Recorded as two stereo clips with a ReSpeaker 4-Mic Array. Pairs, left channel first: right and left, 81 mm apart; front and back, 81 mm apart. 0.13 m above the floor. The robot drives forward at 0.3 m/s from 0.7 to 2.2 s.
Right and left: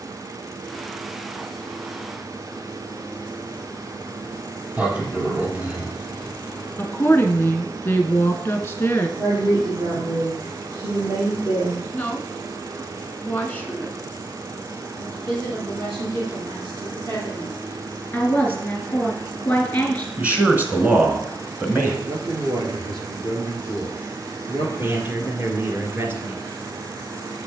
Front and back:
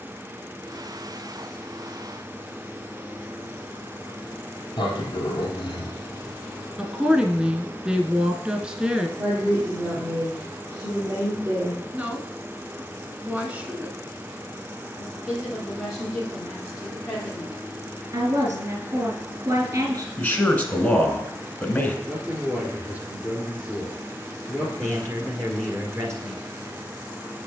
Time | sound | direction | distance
4.8 | a sliding door | 20° left | 3.5 m
6.8 | a woman speaking | 125° right | 1.1 m
9.2 | a woman speaking | 140° left | 3 m
11.9 | a woman speaking | 140° right | 1.1 m
15.0 | a woman speaking | 95° left | 4.5 m
18.1 | a woman speaking | 155° right | 1.6 m
20.2 | a man speaking | 55° left | 1.4 m
22.1 | a man speaking | 110° left | 2.0 m
24.8 | a man speaking | 145° left | 1.5 m